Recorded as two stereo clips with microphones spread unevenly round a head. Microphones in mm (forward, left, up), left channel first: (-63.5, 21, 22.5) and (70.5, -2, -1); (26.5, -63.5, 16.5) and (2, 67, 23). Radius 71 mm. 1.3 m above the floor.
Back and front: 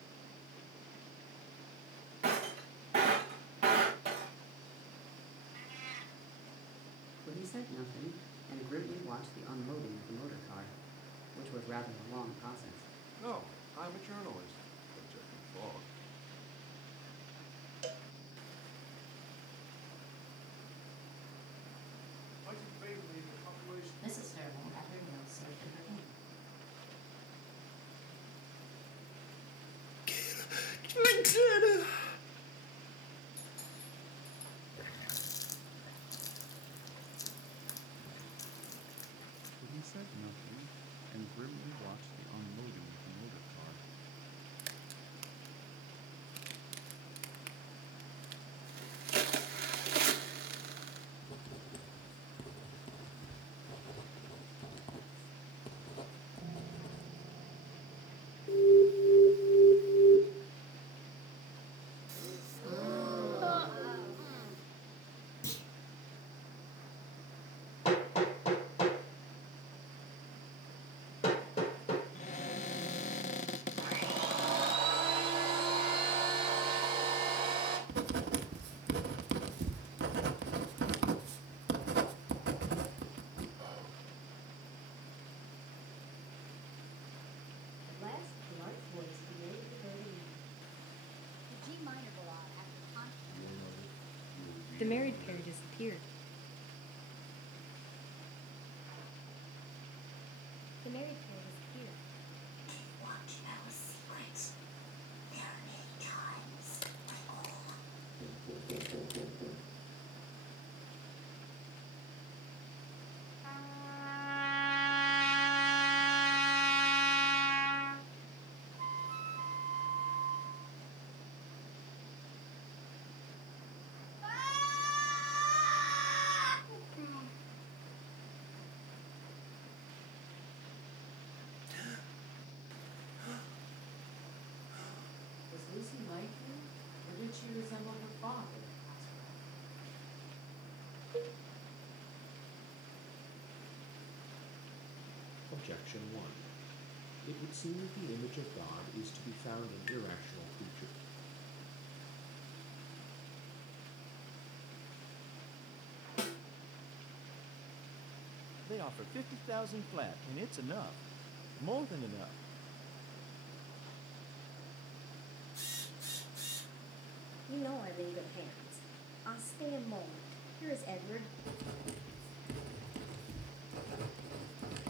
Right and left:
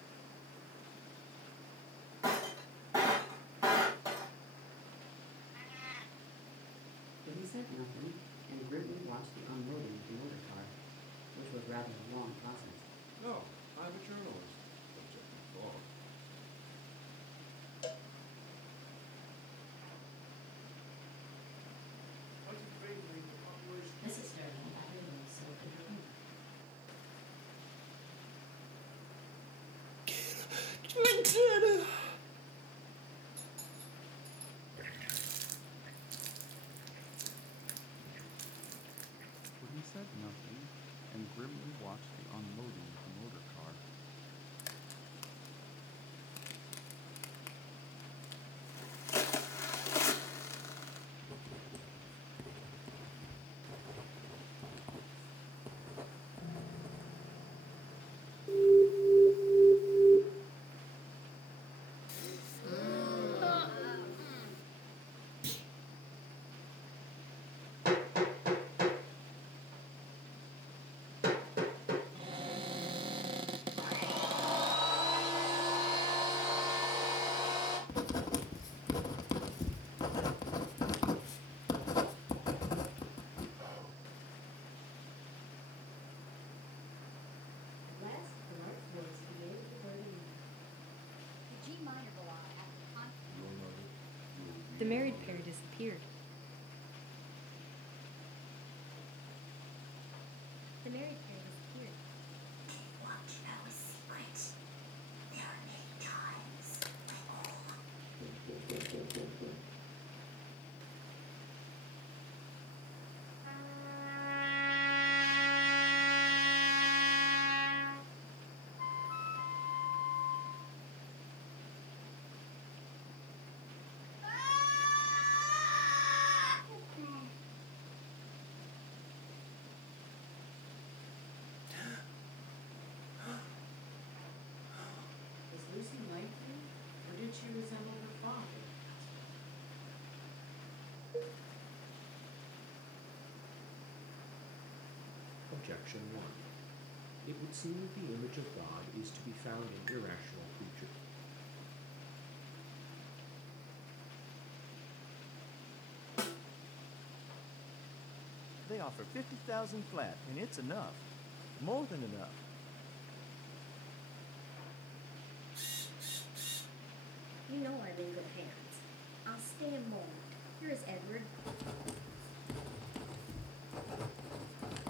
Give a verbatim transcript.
But he said nothing, and grimly watched the unloading of the motor car, which was rather a long process. No, I'm a journalist. Objective Fogg. Missus Fairbank got her meal served in her room. He said nothing, and grimly watched the unloading of the motor car. The married pair disappeared. The married pair disappeared. They won't know a secret. There are many times when all Was Lucy likely, or did she resemble her father? Objection one. It would seem that the image of God is to be found in irrational creatures. They offer fifty thousand flat, and it's enough. More than enough. You know I'm in good hands. I'll stay a moment. Here is Edward.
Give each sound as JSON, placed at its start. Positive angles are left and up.
{"t": 2.2, "sound": "breaking glass", "azimuth_deg": 35, "distance_m": 5.5}
{"t": 5.5, "sound": "a cat meowing", "azimuth_deg": 25, "distance_m": 1.9}
{"t": 7.3, "sound": "a man speaking", "azimuth_deg": 80, "distance_m": 2.5}
{"t": 13.2, "sound": "a man speaking", "azimuth_deg": 75, "distance_m": 2.0}
{"t": 17.8, "sound": "a cowbell", "azimuth_deg": -30, "distance_m": 1.2}
{"t": 22.4, "sound": "a man speaking", "azimuth_deg": 75, "distance_m": 6.5}
{"t": 24.0, "sound": "a woman speaking", "azimuth_deg": 85, "distance_m": 7.0}
{"t": 30.1, "sound": "a sneeze", "azimuth_deg": 150, "distance_m": 0.5}
{"t": 33.4, "sound": "cutlery clinking", "azimuth_deg": 150, "distance_m": 4.5}
{"t": 34.8, "sound": "a running tap", "azimuth_deg": 115, "distance_m": 0.7}
{"t": 39.6, "sound": "a man speaking", "azimuth_deg": 5, "distance_m": 0.8}
{"t": 44.6, "sound": "a crack", "azimuth_deg": -10, "distance_m": 1.2}
{"t": 51.2, "sound": "writing", "azimuth_deg": 170, "distance_m": 1.0}
{"t": 56.4, "sound": "a piano", "azimuth_deg": -55, "distance_m": 1.4}
{"t": 58.5, "sound": "an alarm", "azimuth_deg": -165, "distance_m": 0.9}
{"t": 62.1, "sound": "a gasp", "azimuth_deg": -80, "distance_m": 0.6}
{"t": 65.4, "sound": "a clunk", "azimuth_deg": 105, "distance_m": 3.0}
{"t": 67.8, "sound": "hammering", "azimuth_deg": 125, "distance_m": 5.5}
{"t": 72.2, "sound": "a cupboard door", "azimuth_deg": 155, "distance_m": 0.5}
{"t": 73.8, "sound": "a blender", "azimuth_deg": 45, "distance_m": 4.0}
{"t": 77.9, "sound": "writing", "azimuth_deg": -15, "distance_m": 1.4}
{"t": 83.6, "sound": "whispering", "azimuth_deg": 35, "distance_m": 0.6}
{"t": 87.9, "sound": "a woman speaking", "azimuth_deg": 70, "distance_m": 7.0}
{"t": 91.5, "sound": "a woman speaking", "azimuth_deg": 50, "distance_m": 2.0}
{"t": 93.2, "sound": "a man speaking", "azimuth_deg": 165, "distance_m": 1.7}
{"t": 94.8, "sound": "a woman speaking", "azimuth_deg": 130, "distance_m": 0.9}
{"t": 100.8, "sound": "a woman speaking", "azimuth_deg": 120, "distance_m": 1.7}
{"t": 102.7, "sound": "whispering", "azimuth_deg": 130, "distance_m": 1.8}
{"t": 106.7, "sound": "a crack", "azimuth_deg": -135, "distance_m": 1.8}
{"t": 108.2, "sound": "knocking", "azimuth_deg": 85, "distance_m": 5.0}
{"t": 113.4, "sound": "a trumpet", "azimuth_deg": 85, "distance_m": 4.5}
{"t": 118.8, "sound": "a flute", "azimuth_deg": -60, "distance_m": 0.5}
{"t": 124.2, "sound": "a shout", "azimuth_deg": 85, "distance_m": 7.0}
{"t": 126.7, "sound": "a child speaking", "azimuth_deg": 145, "distance_m": 1.7}
{"t": 131.7, "sound": "a gasp", "azimuth_deg": 20, "distance_m": 4.0}
{"t": 135.5, "sound": "a woman speaking", "azimuth_deg": 105, "distance_m": 6.0}
{"t": 141.1, "sound": "dishes clattering", "azimuth_deg": 45, "distance_m": 0.6}
{"t": 145.5, "sound": "a man speaking", "azimuth_deg": 125, "distance_m": 1.2}
{"t": 149.9, "sound": "tapping", "azimuth_deg": 160, "distance_m": 0.6}
{"t": 156.2, "sound": "a snare drum", "azimuth_deg": -150, "distance_m": 1.7}
{"t": 158.7, "sound": "a man speaking", "azimuth_deg": -25, "distance_m": 0.6}
{"t": 165.5, "sound": "a drill", "azimuth_deg": 100, "distance_m": 6.0}
{"t": 167.5, "sound": "a woman speaking", "azimuth_deg": 100, "distance_m": 2.0}
{"t": 171.4, "sound": "writing", "azimuth_deg": 15, "distance_m": 2.5}